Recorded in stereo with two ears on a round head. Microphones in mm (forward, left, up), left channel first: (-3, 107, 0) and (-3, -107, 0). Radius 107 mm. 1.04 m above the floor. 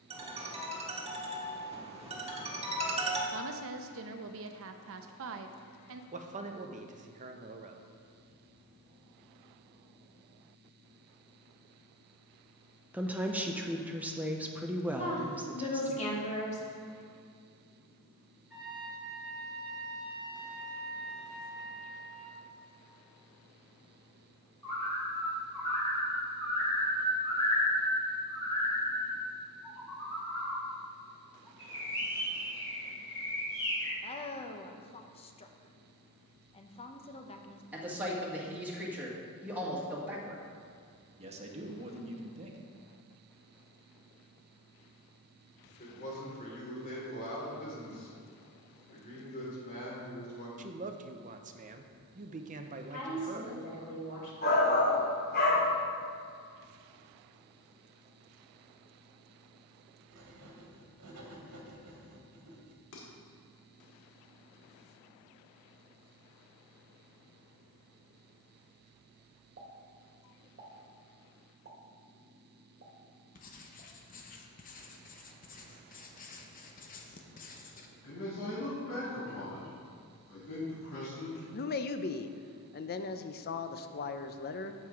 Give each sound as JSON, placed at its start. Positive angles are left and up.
{"t": 0.1, "sound": "a ringtone", "side_deg": -25, "distance_m": 1.3}
{"t": 3.3, "sound": "a woman speaking", "side_deg": -60, "distance_m": 0.6}
{"t": 6.1, "sound": "a man speaking", "side_deg": -30, "distance_m": 0.8}
{"t": 12.9, "sound": "a woman speaking", "side_deg": -5, "distance_m": 0.6}
{"t": 15.0, "sound": "a woman speaking", "side_deg": 30, "distance_m": 2.0}
{"t": 18.5, "sound": "a trumpet", "side_deg": 0, "distance_m": 2.5}
{"t": 24.6, "sound": "a bird", "side_deg": 15, "distance_m": 3.0}
{"t": 31.6, "sound": "a bird", "side_deg": 55, "distance_m": 3.5}
{"t": 34.0, "sound": "a woman speaking", "side_deg": 25, "distance_m": 0.7}
{"t": 37.7, "sound": "a man speaking", "side_deg": -5, "distance_m": 1.6}
{"t": 41.2, "sound": "a man speaking", "side_deg": -25, "distance_m": 1.2}
{"t": 45.7, "sound": "a man speaking", "side_deg": 40, "distance_m": 3.0}
{"t": 50.6, "sound": "a man speaking", "side_deg": -30, "distance_m": 0.5}
{"t": 52.9, "sound": "a woman speaking", "side_deg": 40, "distance_m": 3.5}
{"t": 54.4, "sound": "a shout", "side_deg": 45, "distance_m": 3.0}
{"t": 60.1, "sound": "writing", "side_deg": -65, "distance_m": 1.7}
{"t": 62.9, "sound": "dishes clattering", "side_deg": 55, "distance_m": 1.9}
{"t": 69.6, "sound": "a pop", "side_deg": -45, "distance_m": 1.4}
{"t": 73.3, "sound": "writing", "side_deg": 35, "distance_m": 0.9}
{"t": 78.0, "sound": "a man speaking", "side_deg": 60, "distance_m": 2.5}
{"t": 81.5, "sound": "a man speaking", "side_deg": 40, "distance_m": 0.5}